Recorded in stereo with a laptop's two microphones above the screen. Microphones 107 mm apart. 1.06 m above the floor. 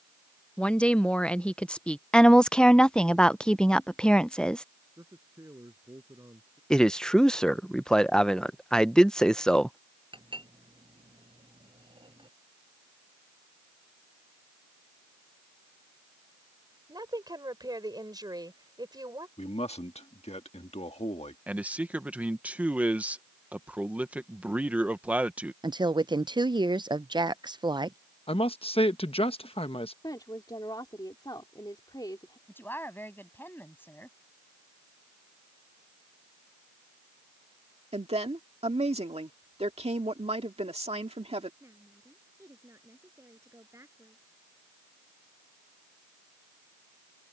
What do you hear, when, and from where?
0.6 s a woman speaking: 10° left (ahead or behind)
2.1 s a woman speaking: 10° left (ahead or behind)
5.0 s a man speaking: 30° right (ahead or behind)
6.7 s a man speaking: 5° left (ahead or behind)
10.1 s dishes clattering: 50° right (ahead or behind)
16.9 s a woman speaking: 40° right (ahead or behind)
19.4 s a man speaking: 80° left
21.5 s a man speaking: 15° right (ahead or behind)
25.6 s a woman speaking: 45° right (ahead or behind)
28.3 s a man speaking: 65° left (ahead or behind)
30.0 s a woman speaking: 40° left (ahead or behind)
32.5 s a woman speaking: 20° left (ahead or behind)
37.9 s a woman speaking: 75° right (ahead or behind)
41.6 s a woman speaking: 25° right (ahead or behind)